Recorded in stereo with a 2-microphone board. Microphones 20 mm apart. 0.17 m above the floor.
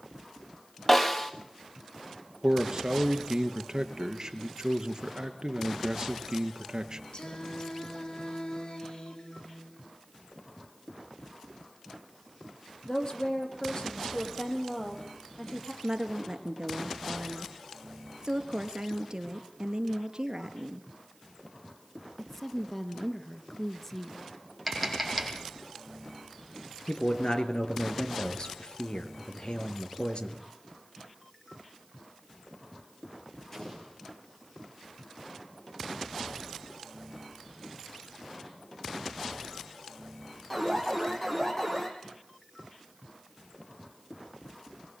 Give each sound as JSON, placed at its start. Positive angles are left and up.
{"t": 0.9, "sound": "a snare drum", "side_deg": 15, "distance_m": 3.0}
{"t": 2.4, "sound": "a man speaking", "side_deg": -30, "distance_m": 3.0}
{"t": 7.1, "sound": "singing", "side_deg": 45, "distance_m": 3.5}
{"t": 12.8, "sound": "a woman speaking", "side_deg": 45, "distance_m": 5.0}
{"t": 15.8, "sound": "a woman speaking", "side_deg": -35, "distance_m": 3.0}
{"t": 22.2, "sound": "a woman speaking", "side_deg": 10, "distance_m": 2.5}
{"t": 24.7, "sound": "tapping", "side_deg": 5, "distance_m": 6.5}
{"t": 26.9, "sound": "a man speaking", "side_deg": 55, "distance_m": 4.0}
{"t": 33.5, "sound": "an explosion", "side_deg": 25, "distance_m": 8.5}
{"t": 40.5, "sound": "an alarm", "side_deg": 20, "distance_m": 6.0}